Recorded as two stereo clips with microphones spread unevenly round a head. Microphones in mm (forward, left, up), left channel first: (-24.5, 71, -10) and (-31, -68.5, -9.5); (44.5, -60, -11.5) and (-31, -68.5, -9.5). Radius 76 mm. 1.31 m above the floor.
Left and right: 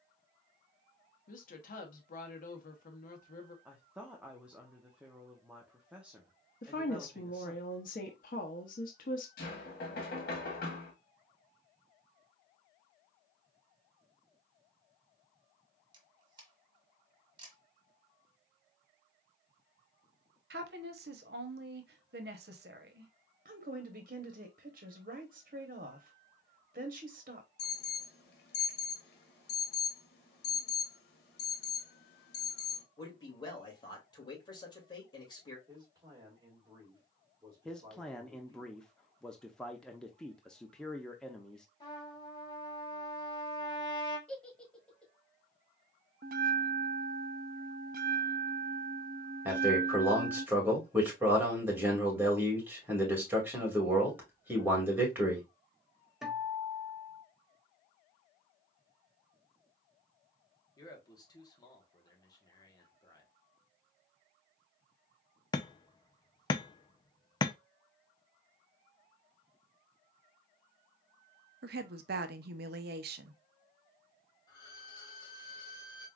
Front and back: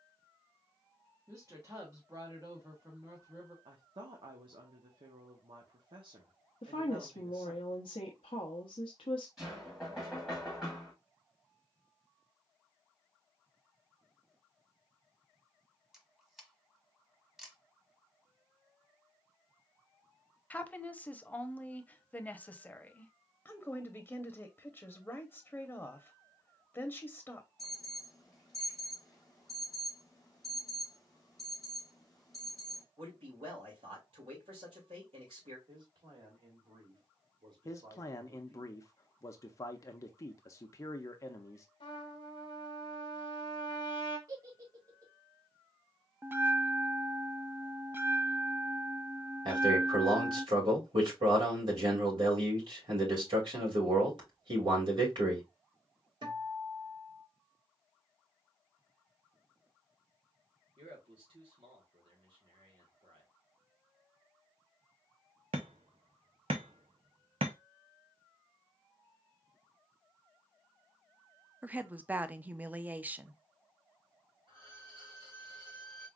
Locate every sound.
1.3 s a woman speaking: 115° left, 1.1 m
3.6 s a woman speaking: 175° right, 0.9 m
6.6 s a woman speaking: 50° left, 0.7 m
9.4 s knocking: 100° left, 1.7 m
15.9 s a camera shutter: 95° right, 1.3 m
20.5 s a woman speaking: 65° right, 0.8 m
23.4 s a woman speaking: 60° right, 0.8 m
27.6 s an alarm: 95° left, 1.4 m
33.0 s a man speaking: 145° left, 2.5 m
35.7 s a man speaking: 160° right, 2 m
37.6 s a man speaking: 5° left, 0.6 m
41.8 s a trumpet: 20° left, 1.1 m
44.3 s a giggle: 165° left, 1.5 m
46.2 s a bell: 110° right, 0.6 m
49.5 s a man speaking: 170° right, 2.5 m
56.2 s a guitar: straight behind, 1.4 m
60.8 s a man speaking: 150° left, 1.3 m
65.5 s hammering: 150° left, 0.5 m
71.6 s a woman speaking: 105° right, 0.6 m
74.5 s a violin: 145° left, 2.5 m